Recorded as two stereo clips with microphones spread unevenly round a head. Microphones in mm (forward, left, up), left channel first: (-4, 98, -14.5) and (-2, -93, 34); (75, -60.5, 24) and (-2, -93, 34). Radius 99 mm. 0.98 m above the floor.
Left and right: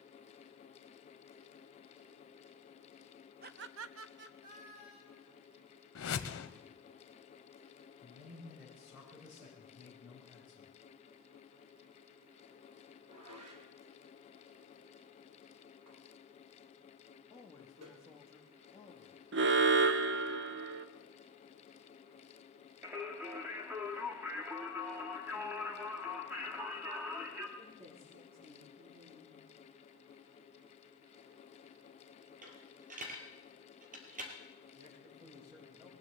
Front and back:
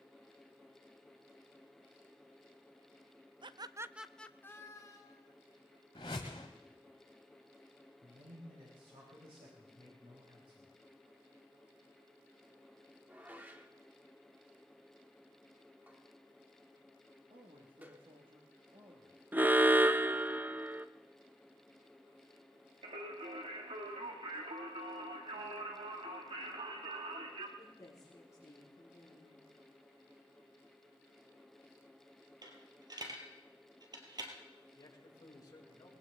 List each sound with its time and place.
3.4 s laughter: 135° right, 0.8 m; by 5.3 s 20° right, 1.9 m
6.0 s a whoosh: 75° left, 1.2 m
8.0 s a man speaking: 170° right, 4 m
13.1 s dishes clattering: 90° right, 1.9 m
17.3 s a man speaking: 160° left, 1.3 m
19.3 s an alarm: 90° right, 0.7 m
22.8 s singing: 170° right, 1.8 m
27.6 s a woman speaking: 25° right, 3.5 m
32.4 s a dropped coin: 130° right, 3 m
34.8 s a man speaking: 15° right, 5 m